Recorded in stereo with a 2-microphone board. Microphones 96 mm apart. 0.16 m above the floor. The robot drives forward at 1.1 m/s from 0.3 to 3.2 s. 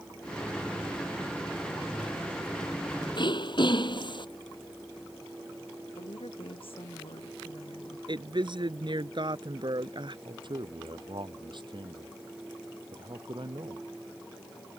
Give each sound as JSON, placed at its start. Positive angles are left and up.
{"t": 3.1, "sound": "throat clearing", "side_deg": 55}
{"t": 6.0, "sound": "a woman speaking", "side_deg": 75}
{"t": 8.1, "sound": "a woman speaking", "side_deg": -55}
{"t": 10.2, "sound": "a man speaking", "side_deg": -55}